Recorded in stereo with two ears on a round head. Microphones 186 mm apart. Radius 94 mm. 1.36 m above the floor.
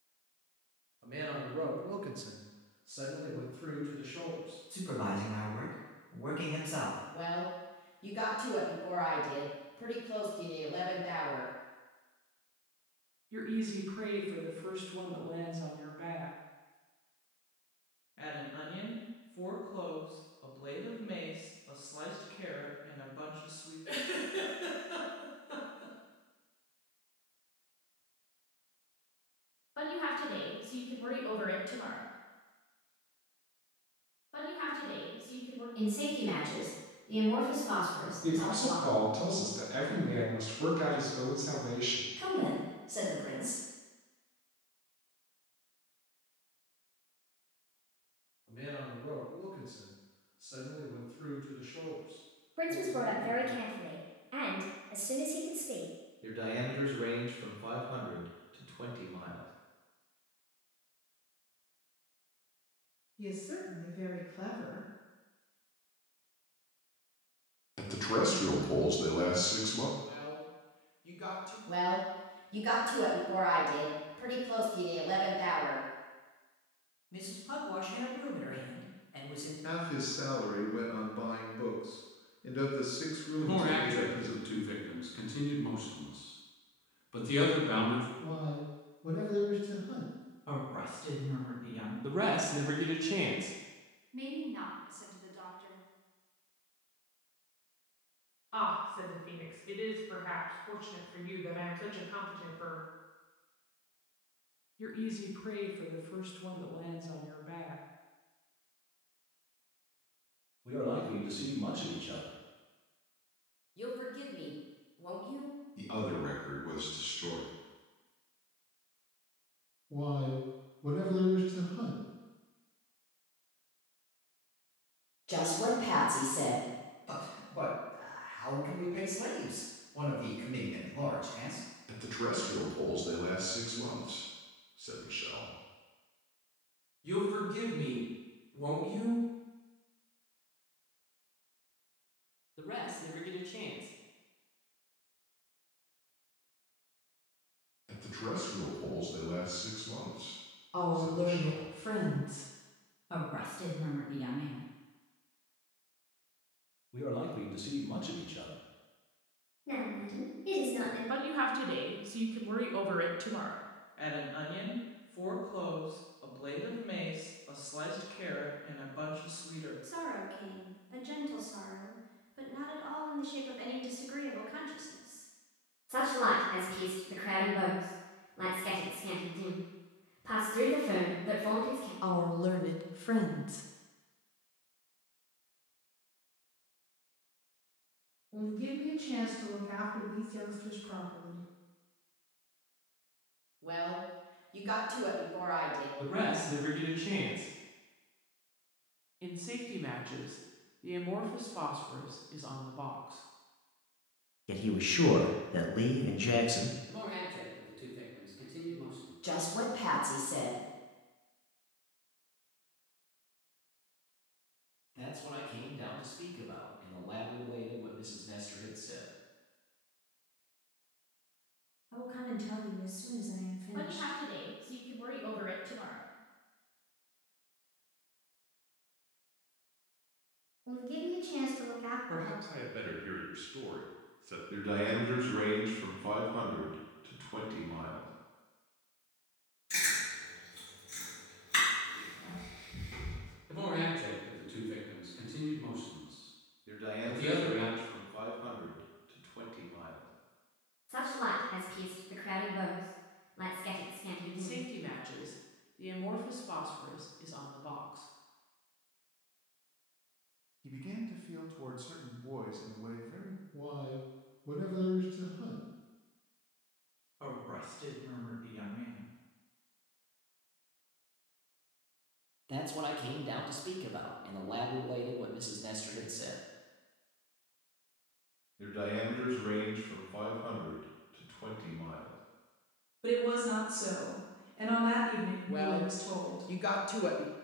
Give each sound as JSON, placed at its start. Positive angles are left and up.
{"t": 1.0, "sound": "a man speaking", "side_deg": -45, "distance_m": 0.9}
{"t": 4.7, "sound": "a man speaking", "side_deg": 10, "distance_m": 1.7}
{"t": 7.1, "sound": "a woman speaking", "side_deg": 30, "distance_m": 1.2}
{"t": 13.3, "sound": "a woman speaking", "side_deg": -60, "distance_m": 0.8}
{"t": 18.2, "sound": "a woman speaking", "side_deg": 55, "distance_m": 0.9}
{"t": 23.9, "sound": "a giggle", "side_deg": 30, "distance_m": 1.2}
{"t": 29.8, "sound": "a woman speaking", "side_deg": 75, "distance_m": 1.1}
{"t": 34.3, "sound": "a woman speaking", "side_deg": 35, "distance_m": 1.6}
{"t": 35.8, "sound": "a woman speaking", "side_deg": 40, "distance_m": 1.9}
{"t": 38.2, "sound": "a man speaking", "side_deg": -70, "distance_m": 1.1}
{"t": 42.2, "sound": "a woman speaking", "side_deg": -15, "distance_m": 1.6}
{"t": 48.5, "sound": "a man speaking", "side_deg": 35, "distance_m": 1.9}
{"t": 52.6, "sound": "a man speaking", "side_deg": -25, "distance_m": 0.7}
{"t": 56.2, "sound": "a man speaking", "side_deg": -35, "distance_m": 0.7}
{"t": 63.2, "sound": "a woman speaking", "side_deg": 20, "distance_m": 1.0}
{"t": 67.8, "sound": "a man speaking", "side_deg": 20, "distance_m": 0.7}
{"t": 70.0, "sound": "a woman speaking", "side_deg": 85, "distance_m": 1.1}
{"t": 71.7, "sound": "a woman speaking", "side_deg": -60, "distance_m": 1.2}
{"t": 77.1, "sound": "a man speaking", "side_deg": 80, "distance_m": 1.0}
{"t": 79.6, "sound": "a man speaking", "side_deg": 60, "distance_m": 0.8}
{"t": 83.4, "sound": "a man speaking", "side_deg": 85, "distance_m": 0.9}
{"t": 88.2, "sound": "a man speaking", "side_deg": 40, "distance_m": 1.4}
{"t": 90.5, "sound": "a woman speaking", "side_deg": 30, "distance_m": 1.4}
{"t": 92.0, "sound": "a man speaking", "side_deg": -15, "distance_m": 0.5}
{"t": 94.1, "sound": "a woman speaking", "side_deg": -55, "distance_m": 0.9}
{"t": 98.5, "sound": "a woman speaking", "side_deg": 50, "distance_m": 1.8}
{"t": 104.8, "sound": "a woman speaking", "side_deg": 75, "distance_m": 0.7}
{"t": 110.7, "sound": "a man speaking", "side_deg": -15, "distance_m": 1.8}
{"t": 113.8, "sound": "a woman speaking", "side_deg": 30, "distance_m": 0.8}
{"t": 115.8, "sound": "a man speaking", "side_deg": 75, "distance_m": 1.4}
{"t": 119.9, "sound": "a man speaking", "side_deg": 5, "distance_m": 1.4}
{"t": 125.3, "sound": "a woman speaking", "side_deg": 35, "distance_m": 1.1}
{"t": 127.1, "sound": "a man speaking", "side_deg": 30, "distance_m": 1.8}
{"t": 131.9, "sound": "a man speaking", "side_deg": -60, "distance_m": 1.0}
{"t": 137.0, "sound": "a woman speaking", "side_deg": 50, "distance_m": 1.6}
{"t": 142.6, "sound": "a man speaking", "side_deg": 35, "distance_m": 0.9}
{"t": 147.9, "sound": "a man speaking", "side_deg": 15, "distance_m": 1.7}
{"t": 150.7, "sound": "a woman speaking", "side_deg": 35, "distance_m": 1.5}
{"t": 153.1, "sound": "a woman speaking", "side_deg": 25, "distance_m": 1.2}
{"t": 156.9, "sound": "a man speaking", "side_deg": 45, "distance_m": 0.6}
{"t": 159.7, "sound": "a woman speaking", "side_deg": 35, "distance_m": 1.7}
{"t": 161.1, "sound": "a woman speaking", "side_deg": -65, "distance_m": 0.6}
{"t": 164.0, "sound": "a woman speaking", "side_deg": 65, "distance_m": 1.0}
{"t": 169.8, "sound": "a woman speaking", "side_deg": -55, "distance_m": 1.0}
{"t": 175.9, "sound": "a woman speaking", "side_deg": 0, "distance_m": 1.0}
{"t": 182.0, "sound": "a woman speaking", "side_deg": 60, "distance_m": 0.5}
{"t": 188.3, "sound": "a woman speaking", "side_deg": -5, "distance_m": 1.8}
{"t": 193.6, "sound": "a woman speaking", "side_deg": -75, "distance_m": 0.9}
{"t": 196.0, "sound": "a man speaking", "side_deg": 5, "distance_m": 1.2}
{"t": 199.2, "sound": "a woman speaking", "side_deg": -5, "distance_m": 0.5}
{"t": 204.5, "sound": "a man speaking", "side_deg": 85, "distance_m": 0.5}
{"t": 206.9, "sound": "a man speaking", "side_deg": -20, "distance_m": 1.0}
{"t": 209.2, "sound": "a woman speaking", "side_deg": 65, "distance_m": 0.9}
{"t": 214.9, "sound": "a man speaking", "side_deg": 40, "distance_m": 2.0}
{"t": 221.9, "sound": "a woman speaking", "side_deg": 55, "distance_m": 1.8}
{"t": 223.7, "sound": "a woman speaking", "side_deg": 20, "distance_m": 1.2}
{"t": 230.7, "sound": "a woman speaking", "side_deg": -70, "distance_m": 1.0}
{"t": 232.1, "sound": "a man speaking", "side_deg": -50, "distance_m": 0.6}
{"t": 234.5, "sound": "a man speaking", "side_deg": -45, "distance_m": 0.7}
{"t": 239.7, "sound": "chewing", "side_deg": 35, "distance_m": 1.7}
{"t": 243.5, "sound": "a man speaking", "side_deg": -5, "distance_m": 1.7}
{"t": 246.7, "sound": "a man speaking", "side_deg": -60, "distance_m": 0.8}
{"t": 250.9, "sound": "a woman speaking", "side_deg": 50, "distance_m": 0.7}
{"t": 254.2, "sound": "a woman speaking", "side_deg": 40, "distance_m": 0.7}
{"t": 260.6, "sound": "a man speaking", "side_deg": -25, "distance_m": 0.6}
{"t": 263.5, "sound": "a man speaking", "side_deg": -5, "distance_m": 0.7}
{"t": 267.2, "sound": "a woman speaking", "side_deg": -15, "distance_m": 1.6}
{"t": 272.5, "sound": "a man speaking", "side_deg": -25, "distance_m": 0.6}
{"t": 278.6, "sound": "a man speaking", "side_deg": 25, "distance_m": 1.0}
{"t": 283.0, "sound": "a woman speaking", "side_deg": -20, "distance_m": 1.3}
{"t": 285.5, "sound": "a woman speaking", "side_deg": 50, "distance_m": 0.6}